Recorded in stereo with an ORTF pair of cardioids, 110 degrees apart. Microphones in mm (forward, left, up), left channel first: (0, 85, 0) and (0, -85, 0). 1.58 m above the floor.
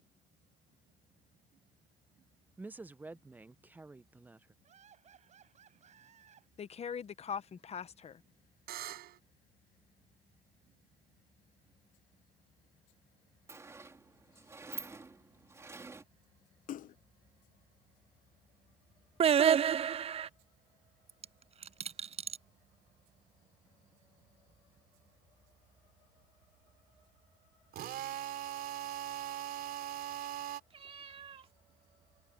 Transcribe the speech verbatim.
Missus Redmayne carried the letter. They carried the coffin past her.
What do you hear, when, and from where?
2.6 s a woman speaking: 10° right
4.6 s laughter: 45° right
6.6 s a woman speaking: 40° left
8.7 s a buzzer: 70° right
13.5 s a sliding door: 15° right
16.7 s a splash: 50° left
19.2 s singing: 35° right
21.1 s a dropped coin: 40° right
27.7 s a drill: 65° right
30.7 s a cat meowing: 35° right